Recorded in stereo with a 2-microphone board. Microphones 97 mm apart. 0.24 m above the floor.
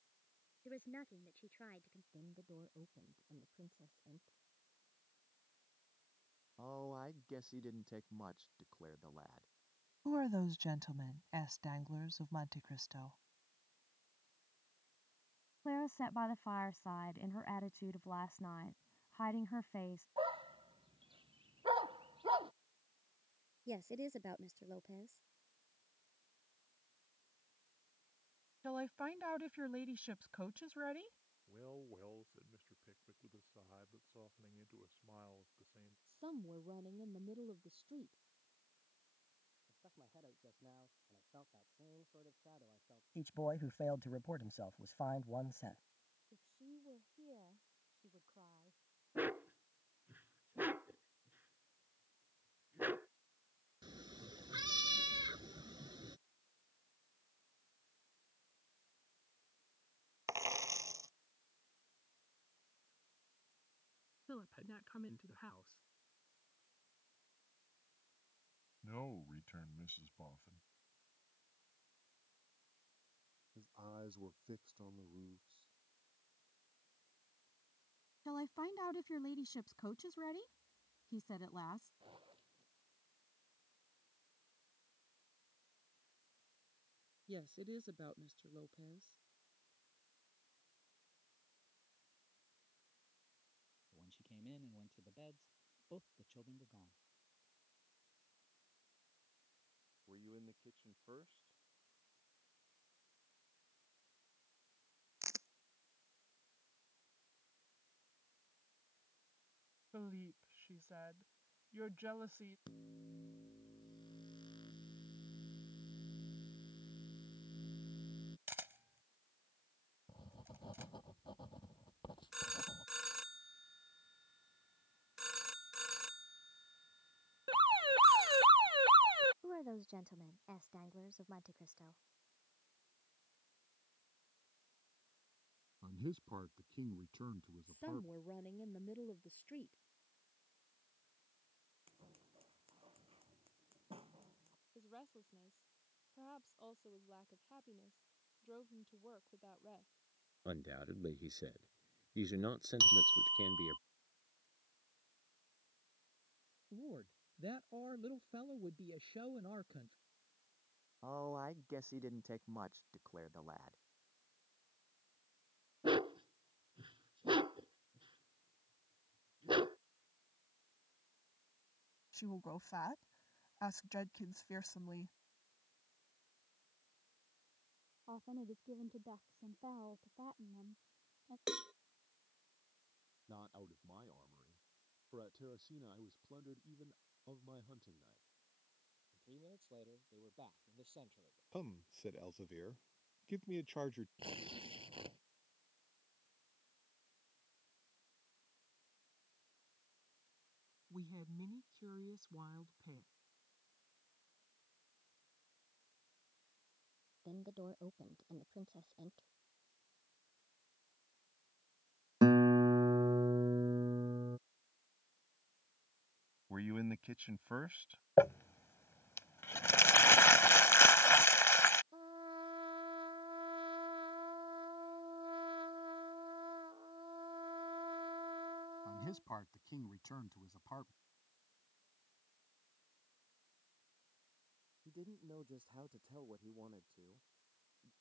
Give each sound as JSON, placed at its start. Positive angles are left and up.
{"t": 0.7, "sound": "a woman speaking", "side_deg": 15}
{"t": 2.1, "sound": "a woman speaking", "side_deg": -55}
{"t": 6.6, "sound": "a man speaking", "side_deg": -10}
{"t": 10.1, "sound": "a woman speaking", "side_deg": -40}
{"t": 15.7, "sound": "a woman speaking", "side_deg": 25}
{"t": 20.2, "sound": "a dog barking", "side_deg": -65}
{"t": 23.7, "sound": "a woman speaking", "side_deg": -30}
{"t": 28.6, "sound": "a woman speaking", "side_deg": -15}
{"t": 31.5, "sound": "a man speaking", "side_deg": -20}
{"t": 36.1, "sound": "a woman speaking", "side_deg": -75}
{"t": 39.7, "sound": "a man speaking", "side_deg": -45}
{"t": 43.1, "sound": "a man speaking", "side_deg": 25}
{"t": 46.3, "sound": "a woman speaking", "side_deg": -85}
{"t": 49.1, "sound": "a dog barking", "side_deg": -20}
{"t": 53.8, "sound": "a cat meowing", "side_deg": -50}
{"t": 60.3, "sound": "a dropped coin", "side_deg": -35}
{"t": 64.3, "sound": "a woman speaking", "side_deg": 15}
{"t": 68.8, "sound": "a man speaking", "side_deg": 25}
{"t": 73.5, "sound": "a man speaking", "side_deg": -65}
{"t": 78.2, "sound": "a woman speaking", "side_deg": 45}
{"t": 82.0, "sound": "a zipper", "side_deg": -65}
{"t": 87.3, "sound": "a woman speaking", "side_deg": -60}
{"t": 93.9, "sound": "a man speaking", "side_deg": 0}
{"t": 100.1, "sound": "a man speaking", "side_deg": -60}
{"t": 105.2, "sound": "a crack", "side_deg": -30}
{"t": 109.9, "sound": "a woman speaking", "side_deg": -25}
{"t": 112.7, "sound": "a microwave", "side_deg": 55}
{"t": 118.5, "sound": "a camera shutter", "side_deg": -25}
{"t": 120.1, "sound": "writing", "side_deg": 55}
{"t": 122.3, "sound": "a phone ringing", "side_deg": -5}
{"t": 127.5, "sound": "an alarm", "side_deg": -60}
{"t": 129.4, "sound": "a woman speaking", "side_deg": -10}
{"t": 135.8, "sound": "a man speaking", "side_deg": -60}
{"t": 137.7, "sound": "a woman speaking", "side_deg": 15}
{"t": 141.9, "sound": "scissors", "side_deg": -75}
{"t": 144.8, "sound": "a woman speaking", "side_deg": 0}
{"t": 150.4, "sound": "a man speaking", "side_deg": -40}
{"t": 152.8, "sound": "a bell", "side_deg": -55}
{"t": 156.7, "sound": "a man speaking", "side_deg": -60}
{"t": 161.0, "sound": "a man speaking", "side_deg": -25}
{"t": 165.8, "sound": "a dog barking", "side_deg": -55}
{"t": 172.1, "sound": "a woman speaking", "side_deg": 35}
{"t": 178.1, "sound": "a woman speaking", "side_deg": -80}
{"t": 181.5, "sound": "a cowbell", "side_deg": -10}
{"t": 183.3, "sound": "a man speaking", "side_deg": -50}
{"t": 189.1, "sound": "a man speaking", "side_deg": -70}
{"t": 191.5, "sound": "a man speaking", "side_deg": 0}
{"t": 194.2, "sound": "tearing paper", "side_deg": -65}
{"t": 200.9, "sound": "a woman speaking", "side_deg": -45}
{"t": 207.2, "sound": "a woman speaking", "side_deg": -50}
{"t": 212.2, "sound": "a guitar", "side_deg": -55}
{"t": 216.5, "sound": "a man speaking", "side_deg": -15}
{"t": 218.2, "sound": "crumpling", "side_deg": 25}
{"t": 221.9, "sound": "a trumpet", "side_deg": -60}
{"t": 228.8, "sound": "a man speaking", "side_deg": 45}
{"t": 234.8, "sound": "a man speaking", "side_deg": -60}